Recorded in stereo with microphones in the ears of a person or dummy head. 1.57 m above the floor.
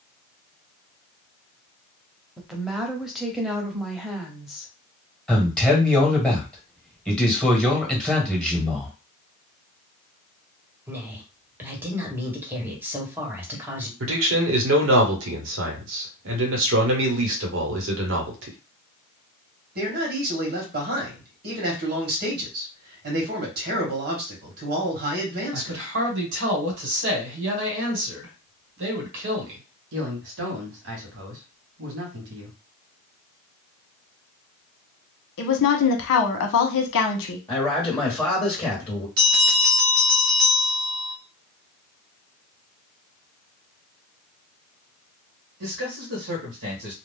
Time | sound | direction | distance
2.4 | a woman speaking | 5° right (ahead or behind) | 0.8 m
5.3 | a man speaking | centre (ahead or behind) | 1.5 m
10.9 | a woman speaking | 15° right (ahead or behind) | 1.3 m
14.0 | a man speaking | 70° right (ahead or behind) | 1.2 m
19.8 | a man speaking | 60° right (ahead or behind) | 1.3 m
25.5 | a man speaking | 70° right (ahead or behind) | 1.5 m
29.9 | a man speaking | 80° right | 1.3 m
35.4 | a woman speaking | 65° left (ahead or behind) | 1.0 m
37.5 | a man speaking | 10° left (ahead or behind) | 1.2 m
39.2 | a bell | 40° right (ahead or behind) | 0.6 m
45.6 | a man speaking | 70° right (ahead or behind) | 1.2 m